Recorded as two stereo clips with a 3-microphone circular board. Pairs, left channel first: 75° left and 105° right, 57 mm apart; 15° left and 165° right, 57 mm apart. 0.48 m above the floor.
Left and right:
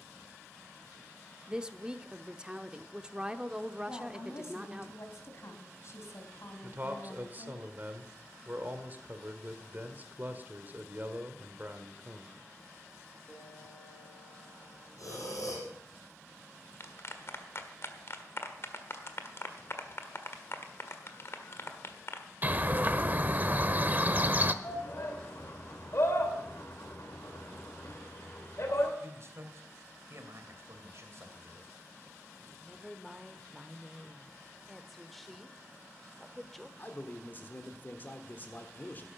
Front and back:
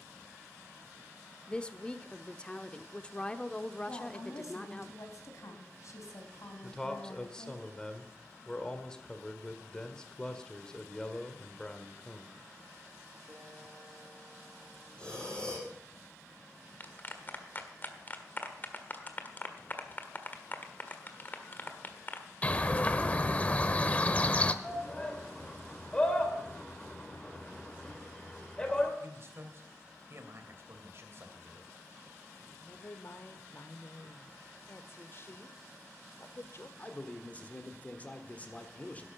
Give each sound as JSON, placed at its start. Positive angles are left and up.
{"t": 1.5, "sound": "a woman speaking", "azimuth_deg": -40, "distance_m": 0.8}
{"t": 3.9, "sound": "a woman speaking", "azimuth_deg": 40, "distance_m": 3.0}
{"t": 6.6, "sound": "a man speaking", "azimuth_deg": -60, "distance_m": 1.5}
{"t": 13.3, "sound": "a piano", "azimuth_deg": 145, "distance_m": 6.0}
{"t": 15.0, "sound": "breathing", "azimuth_deg": 90, "distance_m": 6.5}
{"t": 16.8, "sound": "a clap", "azimuth_deg": 60, "distance_m": 1.5}
{"t": 22.4, "sound": "a bird", "azimuth_deg": -50, "distance_m": 0.8}
{"t": 24.6, "sound": "a shout", "azimuth_deg": 85, "distance_m": 2.5}
{"t": 29.0, "sound": "a man speaking", "azimuth_deg": -130, "distance_m": 2.5}
{"t": 32.6, "sound": "a woman speaking", "azimuth_deg": -10, "distance_m": 1.1}
{"t": 36.8, "sound": "a man speaking", "azimuth_deg": 55, "distance_m": 1.6}